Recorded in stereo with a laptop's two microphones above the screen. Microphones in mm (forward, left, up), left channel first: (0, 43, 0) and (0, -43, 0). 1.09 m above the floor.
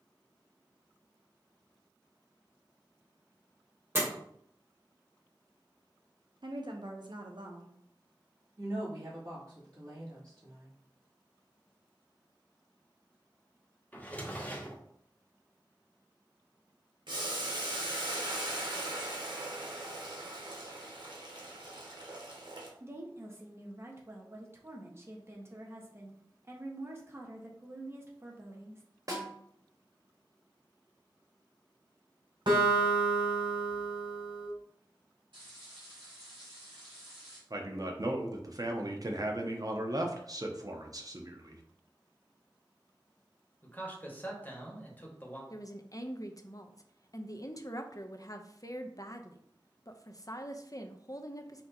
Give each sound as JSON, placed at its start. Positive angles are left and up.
{"t": 4.0, "sound": "a door slam", "side_deg": -30, "distance_m": 2.0}
{"t": 6.4, "sound": "a woman speaking", "side_deg": -65, "distance_m": 0.8}
{"t": 8.6, "sound": "a woman speaking", "side_deg": -50, "distance_m": 2.5}
{"t": 13.9, "sound": "a drawer", "side_deg": 20, "distance_m": 1.2}
{"t": 17.1, "sound": "boiling", "side_deg": -65, "distance_m": 1.0}
{"t": 22.8, "sound": "a woman speaking", "side_deg": -30, "distance_m": 1.2}
{"t": 29.1, "sound": "a snare drum", "side_deg": -45, "distance_m": 1.3}
{"t": 32.5, "sound": "a guitar", "side_deg": -70, "distance_m": 1.9}
{"t": 35.3, "sound": "frying", "side_deg": -80, "distance_m": 2.5}
{"t": 37.5, "sound": "a man speaking", "side_deg": -45, "distance_m": 0.7}
{"t": 43.6, "sound": "a man speaking", "side_deg": 20, "distance_m": 1.5}
{"t": 45.5, "sound": "a woman speaking", "side_deg": 45, "distance_m": 0.6}